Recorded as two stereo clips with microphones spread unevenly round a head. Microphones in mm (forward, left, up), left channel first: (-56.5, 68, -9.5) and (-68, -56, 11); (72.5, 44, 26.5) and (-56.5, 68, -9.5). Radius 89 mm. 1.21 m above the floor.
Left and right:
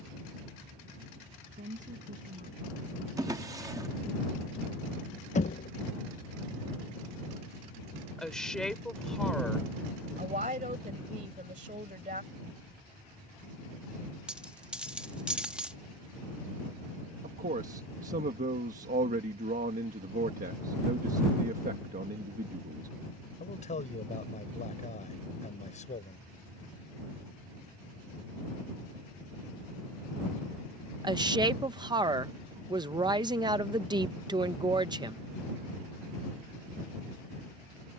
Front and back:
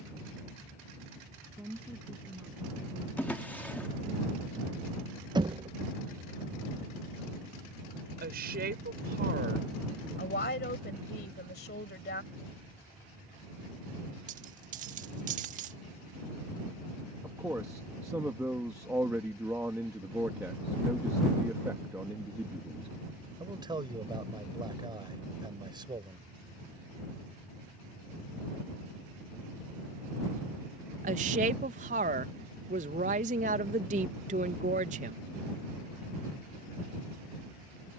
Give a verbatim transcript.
A shape of horror. A wide open heave and the shoulder down. Of course, some of those already drawn into the vortex noticed the effect on individuals. I will tell you about my black eye and my swollen. A shape of horror was rising out of the deep to engorge him.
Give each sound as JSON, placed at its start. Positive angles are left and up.
{"t": 1.6, "sound": "a woman speaking", "azimuth_deg": -110}
{"t": 3.2, "sound": "a drawer", "azimuth_deg": -65}
{"t": 5.3, "sound": "knocking", "azimuth_deg": 110}
{"t": 8.2, "sound": "a woman speaking", "azimuth_deg": 170}
{"t": 10.2, "sound": "a woman speaking", "azimuth_deg": -45}
{"t": 14.3, "sound": "a dropped coin", "azimuth_deg": -165}
{"t": 17.2, "sound": "a man speaking", "azimuth_deg": -110}
{"t": 23.4, "sound": "a man speaking", "azimuth_deg": 110}
{"t": 31.0, "sound": "a woman speaking", "azimuth_deg": -155}